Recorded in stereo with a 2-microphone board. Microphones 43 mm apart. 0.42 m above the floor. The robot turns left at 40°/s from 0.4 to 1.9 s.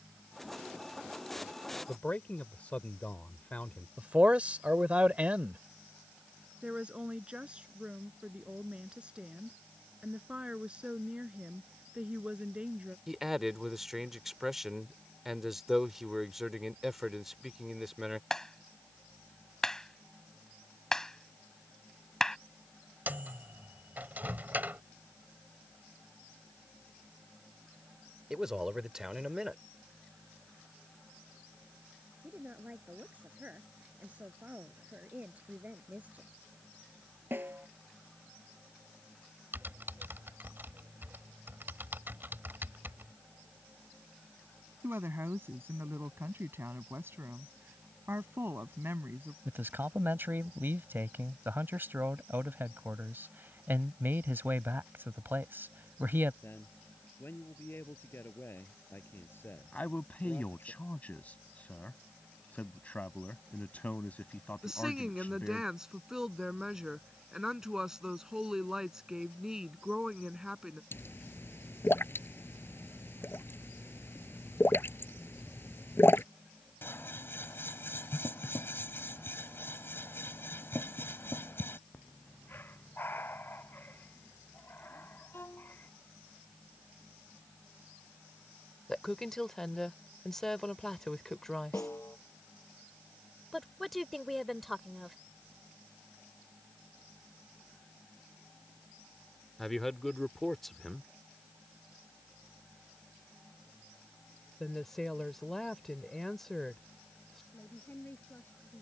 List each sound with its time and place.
1.9 s a man speaking: 40° left (ahead or behind)
4.0 s a man speaking: 35° right (ahead or behind)
6.6 s a woman speaking: 25° right (ahead or behind)
13.1 s a man speaking: 5° right (ahead or behind)
18.3 s a clap: 10° left (ahead or behind)
23.1 s a microwave: 45° right (ahead or behind)
28.3 s a man speaking: 15° right (ahead or behind)
32.2 s a woman speaking: 35° right (ahead or behind)
37.3 s a snare drum: 55° right (ahead or behind)
39.5 s typing on a keyboard: 55° right (ahead or behind)
44.8 s a woman speaking: 70° right (ahead or behind)
49.5 s a man speaking: 60° right (ahead or behind)
56.4 s a man speaking: 65° left (ahead or behind)
59.7 s a man speaking: 35° left (ahead or behind)
64.6 s a woman speaking: 15° right (ahead or behind)
70.9 s a pop: 65° left (ahead or behind)
76.8 s scissors: 65° left (ahead or behind)
81.9 s breathing: 55° left (ahead or behind)
85.3 s a violin: 70° left (ahead or behind)
88.9 s a woman speaking: 10° left (ahead or behind)
91.7 s a snare drum: 70° left (ahead or behind)
93.5 s a woman speaking: centre (ahead or behind)
99.6 s a man speaking: 5° left (ahead or behind)
104.6 s a woman speaking: 10° left (ahead or behind)
107.5 s a woman speaking: 50° left (ahead or behind)